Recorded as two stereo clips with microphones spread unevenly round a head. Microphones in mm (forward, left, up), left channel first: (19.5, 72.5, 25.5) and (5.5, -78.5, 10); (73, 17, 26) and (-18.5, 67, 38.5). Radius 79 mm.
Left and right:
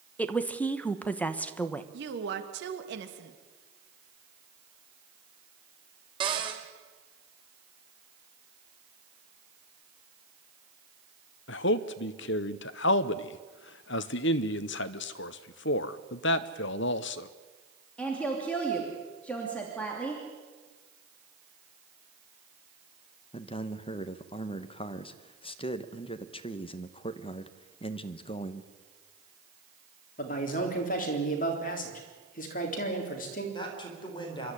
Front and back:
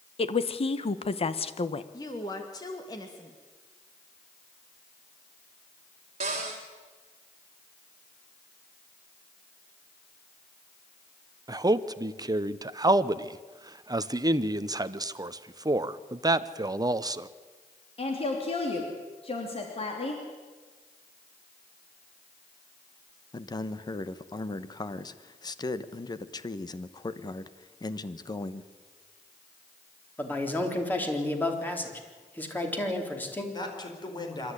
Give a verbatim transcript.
It was he who possessed the witch. You are too innocent. I hoped to be carried to Albany, as the Indians had discoursed before, but that failed also. And he'll kill you, Jones said flatly. A dun herd of armored cars stood under the trees in the courtyard, engines going. But by his own confession in the above passage, his criterion for distinct... That took the wind out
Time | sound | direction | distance
0.2 | a woman speaking | straight ahead | 1.2 m
1.9 | a woman speaking | 90° right | 2 m
6.2 | a cupboard door | 160° right | 2.5 m
11.5 | a man speaking | 95° left | 0.7 m
18.0 | a woman speaking | straight ahead | 3 m
23.3 | a man speaking | 25° left | 1.0 m
30.2 | a man speaking | 45° left | 4 m
33.5 | a man speaking | 20° left | 4.5 m